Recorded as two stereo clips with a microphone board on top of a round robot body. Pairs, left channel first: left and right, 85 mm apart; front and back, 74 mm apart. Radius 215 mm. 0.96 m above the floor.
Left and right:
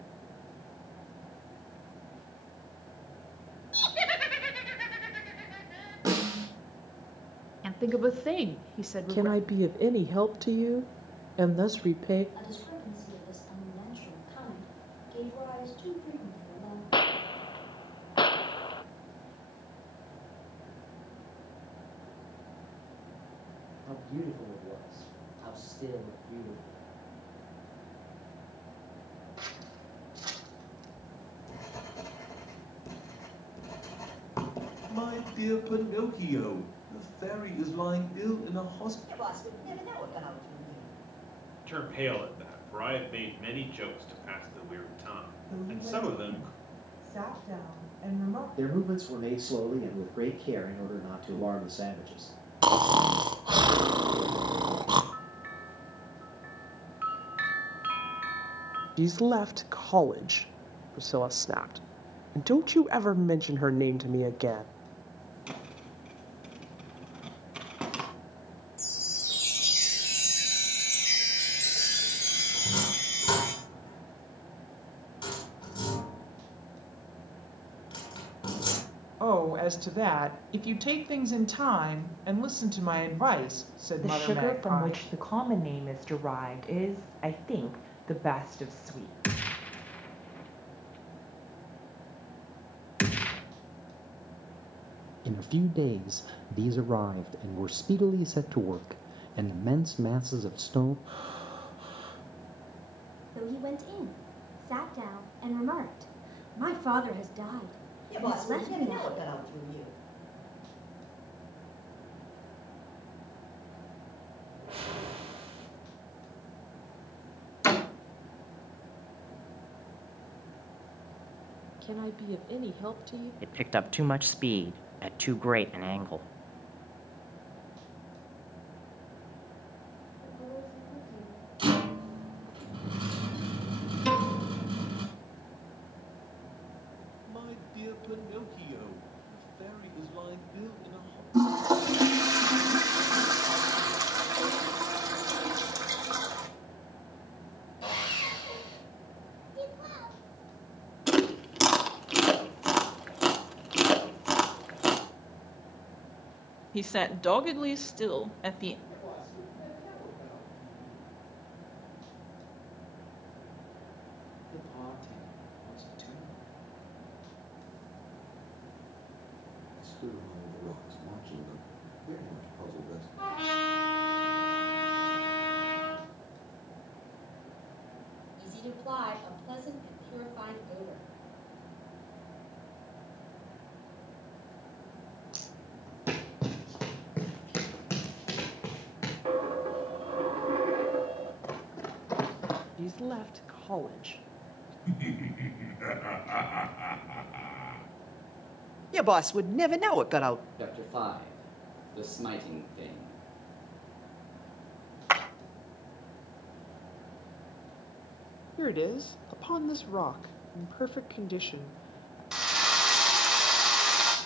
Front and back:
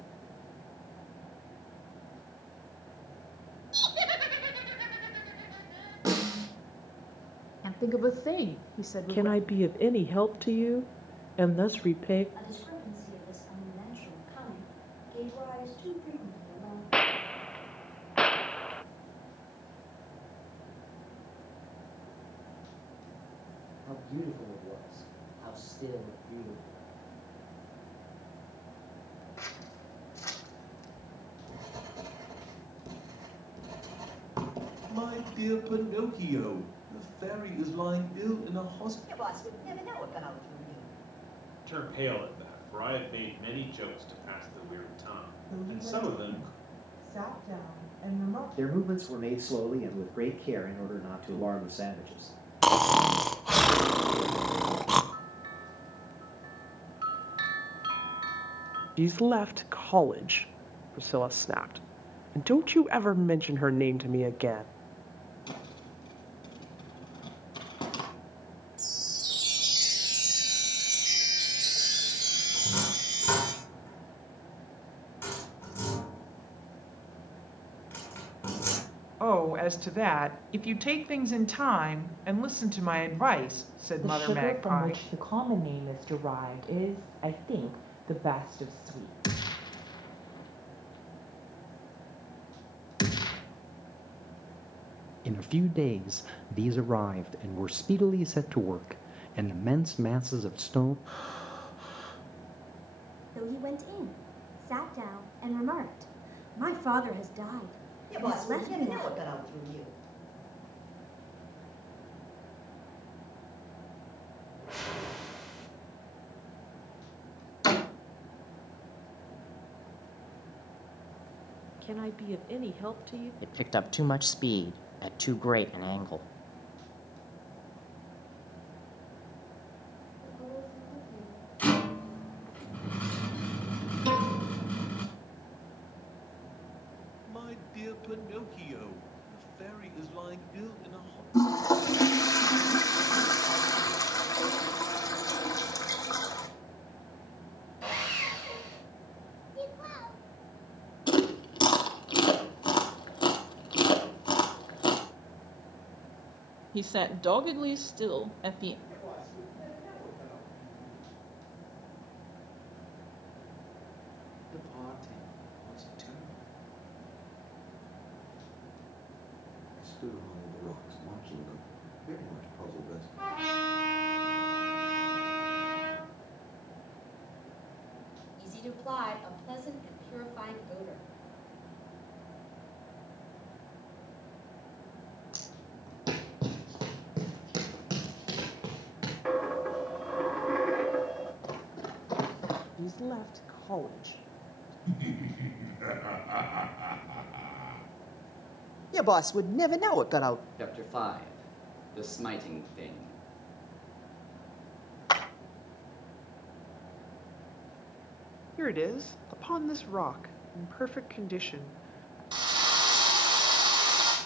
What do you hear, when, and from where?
3.7 s laughter: 160° left, 1.3 m; by 6.0 s straight behind, 4.5 m
6.0 s a snare drum: 140° right, 4 m
7.6 s a woman speaking: 5° right, 1.0 m
9.1 s a woman speaking: 55° right, 0.7 m
12.3 s a woman speaking: 65° left, 7.5 m
16.9 s a gunshot: 75° left, 0.5 m
23.9 s a man speaking: 135° right, 4.5 m
29.4 s scissors: 55° right, 2 m
31.0 s writing: 145° left, 3 m
34.9 s a man speaking: 140° left, 3 m
39.1 s a woman speaking: 110° right, 8 m
41.7 s a man speaking: 160° right, 3.5 m
45.5 s a woman speaking: 145° right, 7 m
48.6 s a man speaking: 120° right, 1.7 m
52.6 s snoring: 90° right, 1.2 m
55.1 s a bell: 160° right, 1.3 m
59.0 s a woman speaking: 125° right, 0.7 m
65.5 s a thud: 10° right, 1.7 m
68.8 s a chime: 150° left, 2.5 m
72.5 s a cupboard door: 65° left, 7 m
79.2 s a woman speaking: 110° right, 1.7 m
84.0 s a woman speaking: straight behind, 1.0 m
89.2 s a gunshot: 20° left, 1.8 m
95.2 s a man speaking: 105° right, 0.6 m
101.0 s breathing: 90° right, 3 m
103.3 s a woman speaking: 135° right, 2.0 m
108.1 s a woman speaking: 100° left, 6 m
114.5 s a whoosh: 90° right, 1.6 m
117.6 s a door slam: 35° left, 2.5 m
121.8 s a woman speaking: 115° right, 1.4 m
123.4 s a man speaking: 20° right, 0.6 m
130.2 s a woman speaking: 80° left, 5 m
131.6 s a rattle: 70° right, 5.5 m
134.1 s a piano: 175° left, 5 m
137.3 s a man speaking: 90° right, 1.8 m
141.3 s a toilet flushing: 40° right, 1.5 m
147.8 s sawing: 75° left, 8 m
149.6 s a child speaking: 75° right, 2.0 m
151.1 s chewing: straight ahead, 1.5 m
156.7 s a woman speaking: 175° left, 0.7 m
158.9 s a woman speaking: 85° left, 6.5 m
164.5 s a woman speaking: 95° left, 4 m
169.8 s a man speaking: 105° right, 3.5 m
173.2 s a trumpet: 105° left, 9 m
178.4 s a woman speaking: 85° right, 6.5 m
185.3 s footsteps: 120° right, 1.8 m; by 189.2 s 140° left, 4.5 m
189.2 s a dropped coin: 95° right, 0.9 m
191.4 s running footsteps: 30° left, 3.5 m; by 192.6 s 45° left, 2.5 m
192.8 s a woman speaking: 10° right, 1.1 m
194.8 s laughter: 155° left, 3 m
198.9 s a woman speaking: 10° right, 0.8 m
200.6 s a man speaking: 85° right, 3.5 m
205.1 s a clap: 25° right, 1.3 m
208.6 s a woman speaking: 75° left, 0.7 m
212.3 s a drill: 175° right, 4 m